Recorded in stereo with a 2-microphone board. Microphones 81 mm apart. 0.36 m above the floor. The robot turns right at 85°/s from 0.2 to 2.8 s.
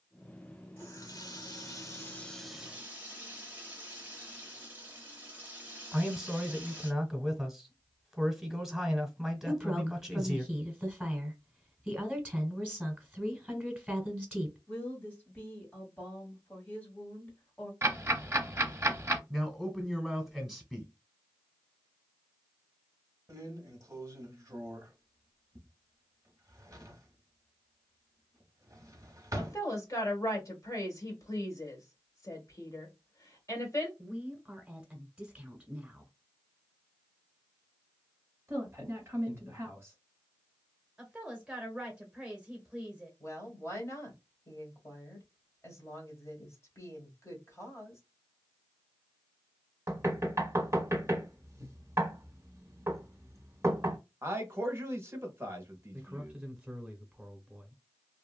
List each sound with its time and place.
0.8 s a running tap: 35° left, 1.1 m; by 6.9 s 155° right, 1.1 m
5.9 s a man speaking: 10° right (ahead or behind), 1.1 m
9.4 s a woman speaking: 10° right (ahead or behind), 1.3 m
14.7 s a woman speaking: 20° left (ahead or behind), 1.9 m
17.8 s ticking: 35° right (ahead or behind), 0.6 m
19.3 s a man speaking: 5° right (ahead or behind), 1.4 m
23.3 s a drawer: 40° right (ahead or behind), 1.0 m
29.4 s a woman speaking: 40° left (ahead or behind), 1.6 m
34.0 s a woman speaking: 15° right (ahead or behind), 1.3 m
38.5 s a woman speaking: 30° right (ahead or behind), 1.5 m
41.0 s a woman speaking: 15° right (ahead or behind), 1.3 m
43.2 s a woman speaking: 35° left (ahead or behind), 1.4 m
49.9 s knocking: 35° right (ahead or behind), 0.8 m
54.2 s a man speaking: 35° right (ahead or behind), 1.0 m
55.9 s a man speaking: 15° right (ahead or behind), 1.2 m